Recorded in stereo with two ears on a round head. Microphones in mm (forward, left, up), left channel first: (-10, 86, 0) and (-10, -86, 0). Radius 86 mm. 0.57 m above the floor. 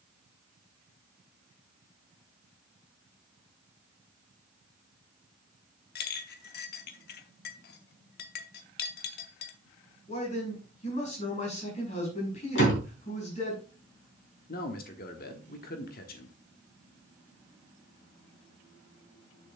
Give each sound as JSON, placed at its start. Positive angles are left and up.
{"t": 6.0, "sound": "a clink", "side_deg": 55, "distance_m": 0.9}
{"t": 10.1, "sound": "a man speaking", "side_deg": 35, "distance_m": 5.0}
{"t": 12.6, "sound": "a door slam", "side_deg": 70, "distance_m": 4.0}
{"t": 14.5, "sound": "a man speaking", "side_deg": 50, "distance_m": 1.2}